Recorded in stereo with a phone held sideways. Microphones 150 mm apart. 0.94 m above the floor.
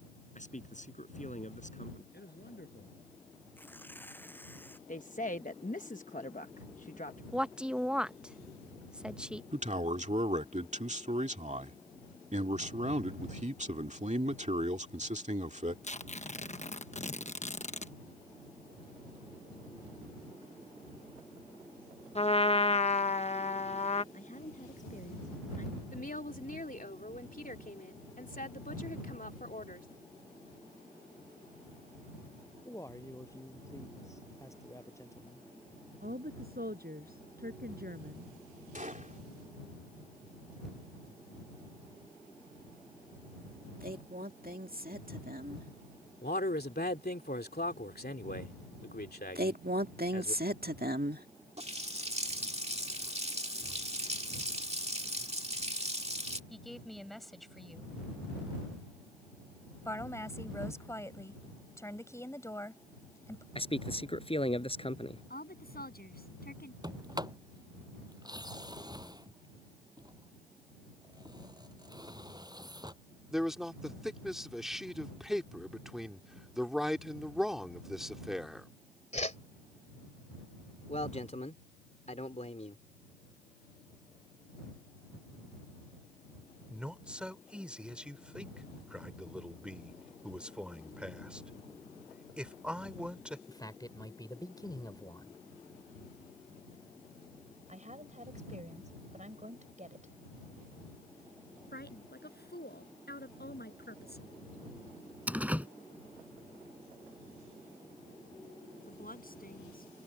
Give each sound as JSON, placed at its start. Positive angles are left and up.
{"t": 0.3, "sound": "a man speaking", "side_deg": 50}
{"t": 2.1, "sound": "a man speaking", "side_deg": 85}
{"t": 3.6, "sound": "tearing paper", "side_deg": 15}
{"t": 4.9, "sound": "a woman speaking", "side_deg": 55}
{"t": 7.3, "sound": "a woman speaking", "side_deg": -5}
{"t": 9.5, "sound": "a man speaking", "side_deg": -45}
{"t": 15.8, "sound": "tearing paper", "side_deg": 45}
{"t": 22.1, "sound": "a trumpet", "side_deg": 40}
{"t": 24.1, "sound": "a woman speaking", "side_deg": 50}
{"t": 25.9, "sound": "a woman speaking", "side_deg": 60}
{"t": 32.6, "sound": "a man speaking", "side_deg": 20}
{"t": 36.0, "sound": "a woman speaking", "side_deg": -70}
{"t": 38.8, "sound": "a gunshot", "side_deg": -55}
{"t": 43.8, "sound": "a woman speaking", "side_deg": -65}
{"t": 46.2, "sound": "a man speaking", "side_deg": 80}
{"t": 49.4, "sound": "a woman speaking", "side_deg": -75}
{"t": 51.6, "sound": "a running tap", "side_deg": -40}
{"t": 56.5, "sound": "a woman speaking", "side_deg": 0}
{"t": 59.9, "sound": "a woman speaking", "side_deg": 15}
{"t": 63.5, "sound": "a man speaking", "side_deg": 35}
{"t": 65.3, "sound": "a woman speaking", "side_deg": 70}
{"t": 66.8, "sound": "a sliding door", "side_deg": -25}
{"t": 73.3, "sound": "a man speaking", "side_deg": -5}
{"t": 79.1, "sound": "a whoosh", "side_deg": 45}
{"t": 80.9, "sound": "a man speaking", "side_deg": 45}
{"t": 86.7, "sound": "a man speaking", "side_deg": -5}
{"t": 93.5, "sound": "a man speaking", "side_deg": 25}
{"t": 97.7, "sound": "a woman speaking", "side_deg": -45}
{"t": 101.7, "sound": "a woman speaking", "side_deg": 85}
{"t": 105.3, "sound": "a door slam", "side_deg": -10}
{"t": 108.9, "sound": "a woman speaking", "side_deg": 60}